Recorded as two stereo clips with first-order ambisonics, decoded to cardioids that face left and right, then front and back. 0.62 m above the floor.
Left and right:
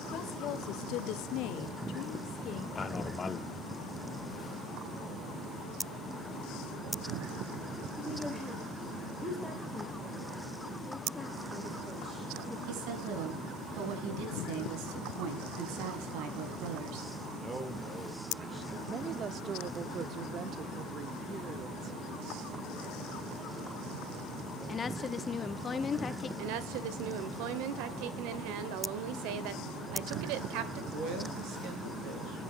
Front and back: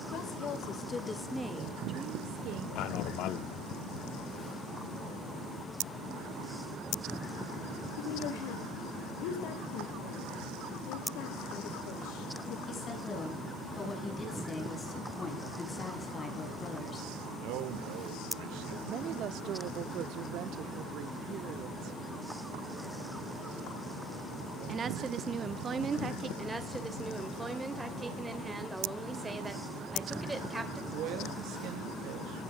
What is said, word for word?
stood dismayed during the skiing. Anormal. He said little, but what he did say was to the point and satisfied with Willers. No, no. Many thus durable goods are rented for brief periods. And as to this new employment I've taken, and as to this new employment I've taken in hand, I'll only say that I took it at Captain.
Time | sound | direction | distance
0.1 | a woman speaking | 40° left | 3 m
2.8 | a man speaking | 25° left | 1.1 m
8.0 | a woman speaking | straight ahead | 3 m
12.7 | a woman speaking | 70° right | 6.5 m
17.4 | a man speaking | 165° right | 1.8 m
18.9 | a woman speaking | 145° right | 0.9 m
24.7 | a woman speaking | 140° left | 1.1 m
26.4 | a woman speaking | 100° right | 2.5 m
30.9 | a woman speaking | 140° right | 7.5 m